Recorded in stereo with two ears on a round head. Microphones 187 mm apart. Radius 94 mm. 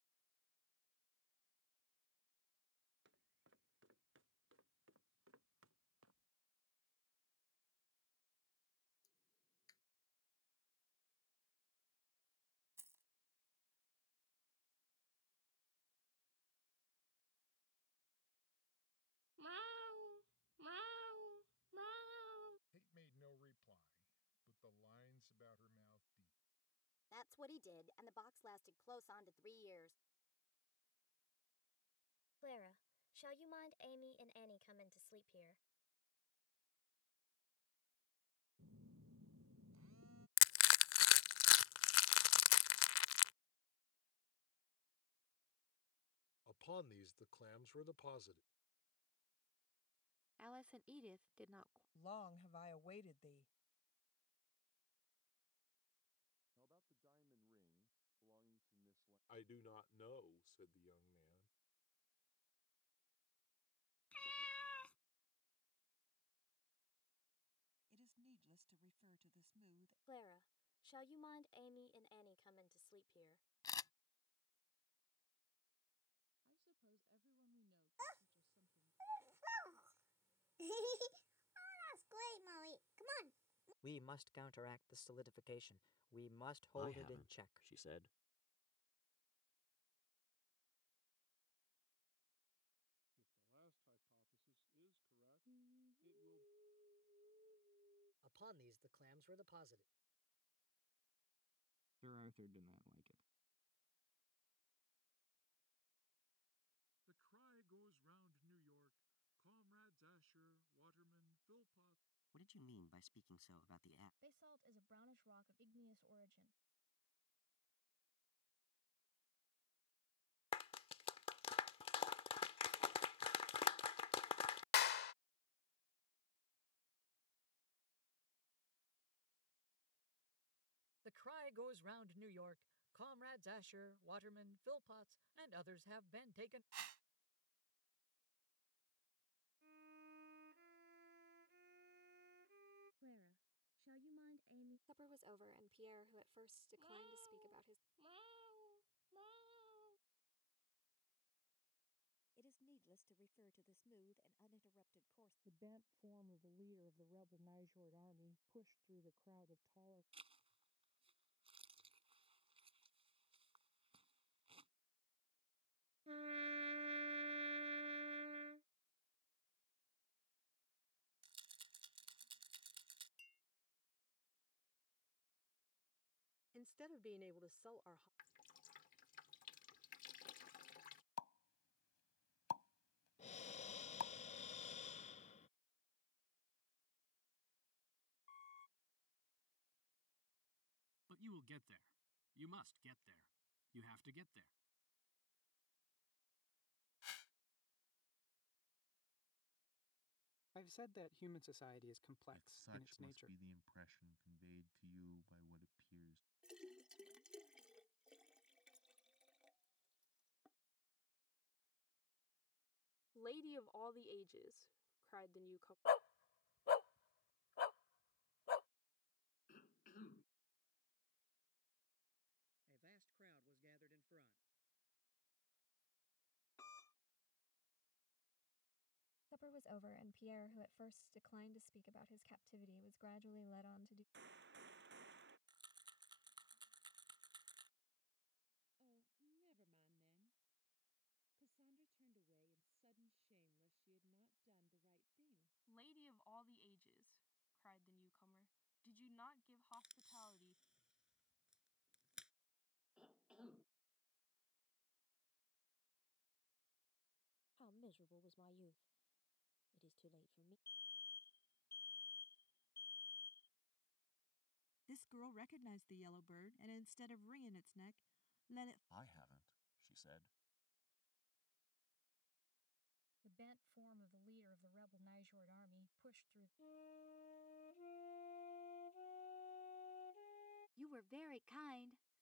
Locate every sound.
3.0 s footsteps: 55° right (ahead or behind); by 6.3 s 70° right (ahead or behind)
9.0 s a pop: 20° left (ahead or behind)
12.8 s keys jangling: 15° right (ahead or behind)
19.4 s a cat meowing: 60° right (ahead or behind)
22.7 s a man speaking: 60° left (ahead or behind)
27.1 s a woman speaking: 15° left (ahead or behind)
32.4 s a woman speaking: 40° left (ahead or behind)
38.6 s a phone buzzing: 70° right (ahead or behind)
40.4 s crushing: 65° left (ahead or behind)
46.5 s a man speaking: 50° left (ahead or behind)
50.4 s a woman speaking: 5° right (ahead or behind)
52.0 s a woman speaking: 30° left (ahead or behind)
56.6 s a man speaking: 15° right (ahead or behind)
59.3 s a man speaking: 35° left (ahead or behind)
64.1 s a cat meowing: 5° left (ahead or behind)
67.9 s a woman speaking: 30° right (ahead or behind)
70.1 s a woman speaking: 20° left (ahead or behind)
73.6 s a camera shutter: 20° left (ahead or behind)
76.5 s a woman speaking: 55° right (ahead or behind)
78.0 s a child speaking: 10° right (ahead or behind)
83.8 s a man speaking: 20° left (ahead or behind)
86.8 s a man speaking: 30° left (ahead or behind)
93.2 s a man speaking: 55° right (ahead or behind)
95.5 s singing: 40° right (ahead or behind)
98.2 s a man speaking: 45° right (ahead or behind)
102.0 s a man speaking: 30° right (ahead or behind)
107.1 s a man speaking: 65° right (ahead or behind)
112.3 s a man speaking: 70° left (ahead or behind)
114.2 s a woman speaking: 60° right (ahead or behind)
120.5 s a clap: 25° left (ahead or behind)
124.7 s a clap: 50° left (ahead or behind)
131.1 s a man speaking: 60° right (ahead or behind)
136.7 s a whoosh: 85° right
139.6 s a violin: 55° right (ahead or behind)
143.0 s a woman speaking: 65° right (ahead or behind)
144.9 s a woman speaking: 30° right (ahead or behind)
146.8 s a cat meowing: 25° right (ahead or behind)
152.4 s a woman speaking: 10° left (ahead or behind)
155.4 s a woman speaking: 15° right (ahead or behind)
160.1 s a zipper: 30° right (ahead or behind)
166.1 s a trumpet: 30° right (ahead or behind)
171.2 s a rattle: 25° right (ahead or behind)
173.2 s a clink: centre (ahead or behind)
176.5 s a woman speaking: 5° right (ahead or behind)
178.2 s dripping: 40° left (ahead or behind)
181.2 s a pop: 80° left
183.2 s breathing: 35° left (ahead or behind)
188.3 s a squeak: 35° left (ahead or behind)
191.1 s a man speaking: 70° right (ahead or behind)
197.0 s a whoosh: 70° left (ahead or behind)
200.6 s a man speaking: 20° left (ahead or behind)
202.3 s a man speaking: 65° right (ahead or behind)
206.4 s a splash: 5° right (ahead or behind)
213.2 s a woman speaking: 15° left (ahead or behind)
215.8 s a dog barking: 50° left (ahead or behind)
219.5 s a cough: 40° left (ahead or behind)
222.7 s a man speaking: 40° right (ahead or behind)
226.6 s a doorbell: 15° left (ahead or behind)
229.3 s a woman speaking: 40° left (ahead or behind)
234.1 s a gunshot: 55° right (ahead or behind)
235.5 s a rattle: 20° right (ahead or behind)
238.8 s a woman speaking: 30° right (ahead or behind)
245.7 s a woman speaking: 10° left (ahead or behind)
249.7 s tape being pulled: 5° right (ahead or behind)
253.0 s a cough: 5° right (ahead or behind)
257.6 s a woman speaking: 30° left (ahead or behind)
260.7 s a fire alarm: 15° left (ahead or behind)
264.9 s a woman speaking: 40° left (ahead or behind)
268.9 s a man speaking: 20° left (ahead or behind)
273.2 s a woman speaking: 55° right (ahead or behind)
276.6 s a flute: 35° left (ahead or behind)
280.8 s a woman speaking: 5° right (ahead or behind)